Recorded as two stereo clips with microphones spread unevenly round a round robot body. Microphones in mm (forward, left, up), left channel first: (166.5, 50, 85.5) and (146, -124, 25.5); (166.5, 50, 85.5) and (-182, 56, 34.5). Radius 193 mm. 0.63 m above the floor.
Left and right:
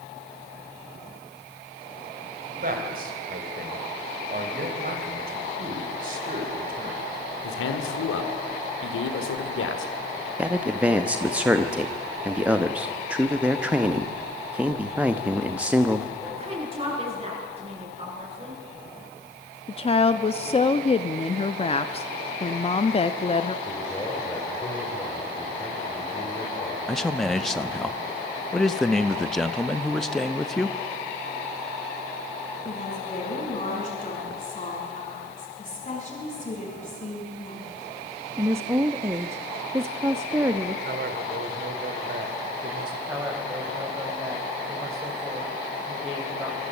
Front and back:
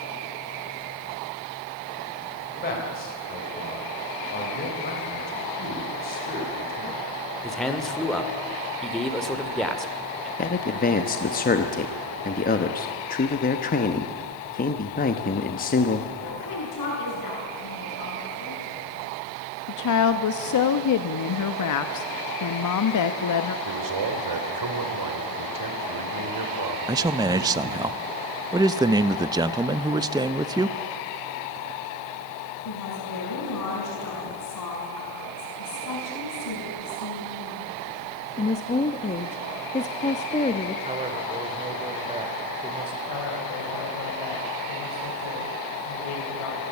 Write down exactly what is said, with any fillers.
That's how far our yet lacking to spirit returned. His hands flew up. He gave a sort of gasp. Gaddock advanced with certainty, and the others, true to their training, came behind him in single. What kind of talk is that, officer? The child was so hidden in her wraps when Mom Beck led her. I shall manage somehow. What is the name of the gentleman who is staying with you? He has very large, dark, soft eyes, especially suited for seeing him. In his old age, his prosperity.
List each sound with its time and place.
2.6 s a man speaking: 70° right, 3.5 m
7.4 s a man speaking: 90° left, 1.9 m
10.4 s a man speaking: 60° right, 1.1 m
16.2 s a woman speaking: 40° right, 9.5 m
19.7 s a woman speaking: 15° left, 0.9 m
23.6 s a man speaking: 160° left, 2.5 m
26.9 s a man speaking: 140° right, 0.6 m
32.6 s a woman speaking: 35° left, 6.5 m
38.4 s a woman speaking: 75° right, 0.9 m
40.9 s a man speaking: 110° right, 2 m
43.1 s a man speaking: 30° right, 4.5 m